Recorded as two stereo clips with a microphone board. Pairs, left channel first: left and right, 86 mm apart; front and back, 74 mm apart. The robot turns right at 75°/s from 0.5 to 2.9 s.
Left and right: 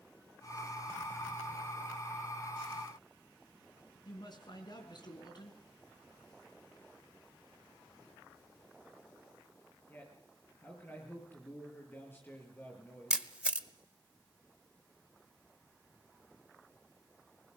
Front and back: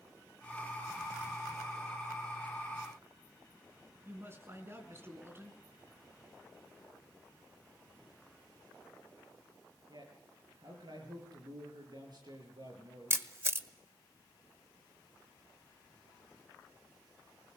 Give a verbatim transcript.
You must find out, Mister Walton. Yet, how can I hope to lure her downstairs without noise?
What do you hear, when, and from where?
4.0 s a man speaking: 125° left, 4 m
9.9 s a man speaking: 160° left, 7 m
13.1 s a camera shutter: 155° right, 1.1 m